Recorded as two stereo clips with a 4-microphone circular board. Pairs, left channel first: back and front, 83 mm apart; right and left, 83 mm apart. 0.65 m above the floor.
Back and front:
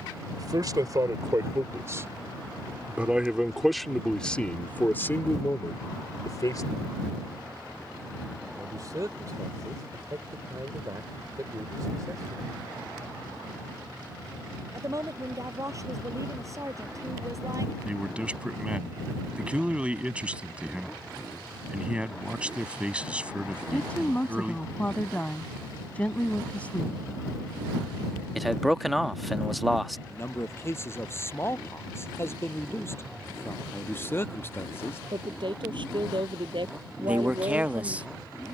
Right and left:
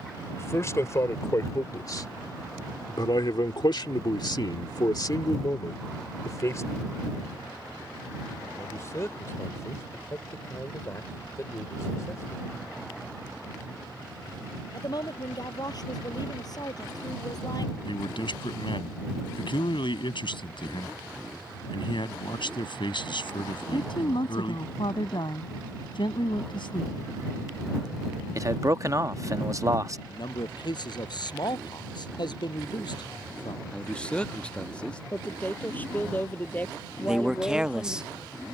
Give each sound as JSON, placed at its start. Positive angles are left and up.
{"t": 0.4, "sound": "a man speaking", "azimuth_deg": -35}
{"t": 8.6, "sound": "a man speaking", "azimuth_deg": -40}
{"t": 14.7, "sound": "a woman speaking", "azimuth_deg": -50}
{"t": 17.9, "sound": "a man speaking", "azimuth_deg": -75}
{"t": 23.7, "sound": "a woman speaking", "azimuth_deg": -105}
{"t": 28.4, "sound": "a man speaking", "azimuth_deg": 90}
{"t": 30.1, "sound": "a man speaking", "azimuth_deg": -120}
{"t": 33.7, "sound": "a man speaking", "azimuth_deg": -155}
{"t": 35.1, "sound": "a woman speaking", "azimuth_deg": -20}
{"t": 37.1, "sound": "a man speaking", "azimuth_deg": 30}